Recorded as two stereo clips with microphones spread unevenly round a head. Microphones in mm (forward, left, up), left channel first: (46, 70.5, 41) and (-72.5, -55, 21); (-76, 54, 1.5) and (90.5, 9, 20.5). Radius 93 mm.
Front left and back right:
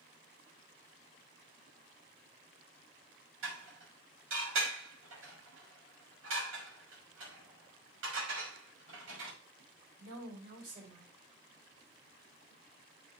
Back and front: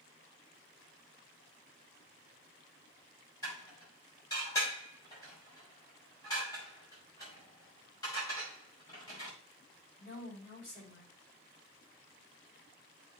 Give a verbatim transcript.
No, no, said Mark.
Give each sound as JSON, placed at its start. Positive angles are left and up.
{"t": 3.4, "sound": "dishes clattering", "azimuth_deg": -120, "distance_m": 5.5}
{"t": 10.0, "sound": "a woman speaking", "azimuth_deg": -150, "distance_m": 6.5}